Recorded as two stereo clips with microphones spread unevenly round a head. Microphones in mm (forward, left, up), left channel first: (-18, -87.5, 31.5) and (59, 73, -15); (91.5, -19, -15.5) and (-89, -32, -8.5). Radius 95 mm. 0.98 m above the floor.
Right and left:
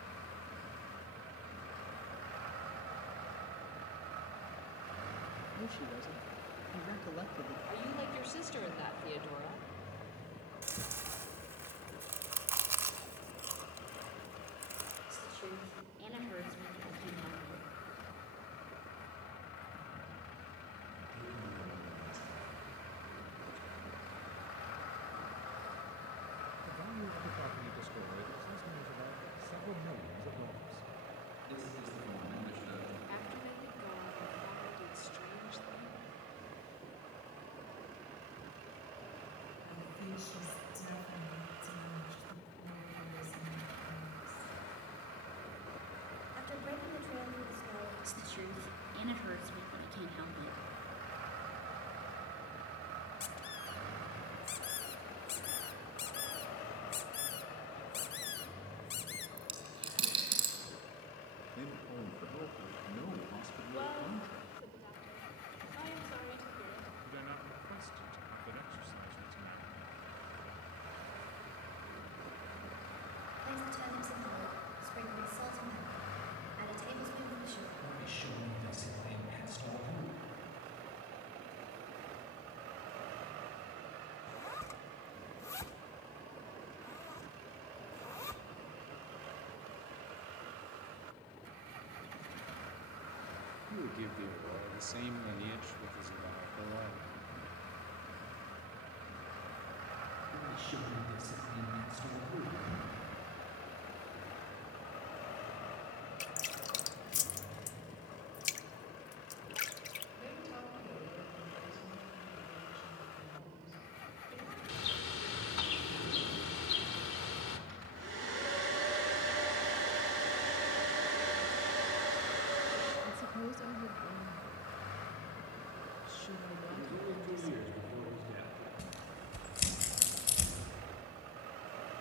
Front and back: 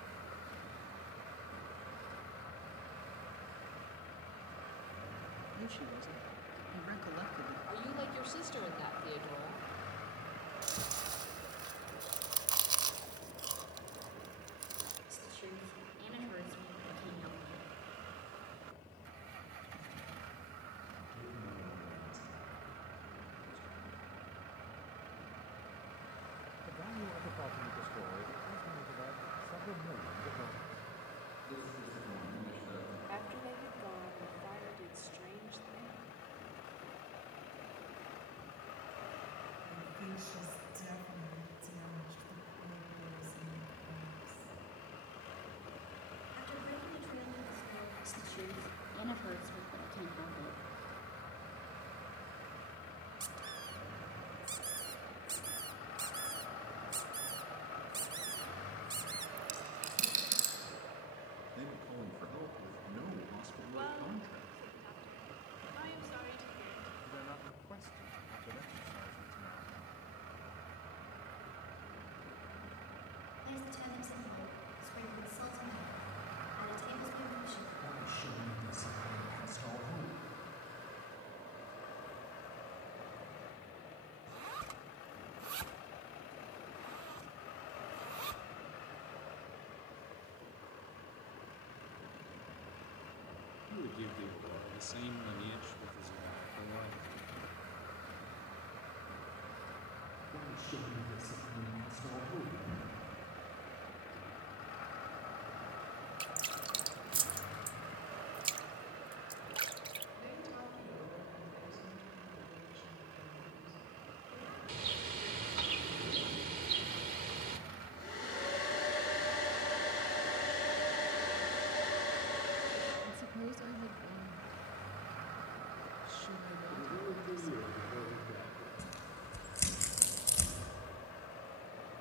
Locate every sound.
5.6 s a man speaking: 170° left, 1.4 m
7.7 s a woman speaking: 60° right, 2.5 m
10.6 s chewing: 160° left, 0.6 m
15.1 s a woman speaking: 145° left, 4 m
21.0 s a man speaking: 125° left, 5.5 m
26.7 s a man speaking: 85° left, 0.8 m
31.4 s a man speaking: 85° left, 8.5 m
33.1 s a woman speaking: 100° right, 2.5 m
39.6 s a woman speaking: 135° right, 6 m
46.4 s a woman speaking: 15° right, 4.5 m
48.0 s a woman speaking: 75° left, 2.5 m
53.2 s a squeak: 110° right, 1.4 m
59.4 s a dropped coin: 130° left, 4.5 m
61.4 s a man speaking: 170° right, 1.8 m
63.7 s a woman speaking: straight behind, 3.5 m
67.0 s a man speaking: 80° left, 1.4 m
73.5 s a woman speaking: 20° left, 6 m
77.8 s a man speaking: 70° right, 6.5 m
84.3 s a zipper: 165° left, 1.0 m
93.7 s a man speaking: 30° left, 1.6 m
100.3 s a man speaking: 75° left, 3 m
102.7 s knocking: 85° left, 5 m
106.2 s dripping: 120° right, 0.6 m
110.2 s a woman speaking: 155° left, 5 m
114.7 s a bird: 130° right, 2 m
117.7 s a hair dryer: 45° left, 9.5 m
123.0 s a woman speaking: 175° right, 1.3 m
126.7 s a man speaking: 70° left, 2.5 m
128.8 s tearing paper: 70° right, 4 m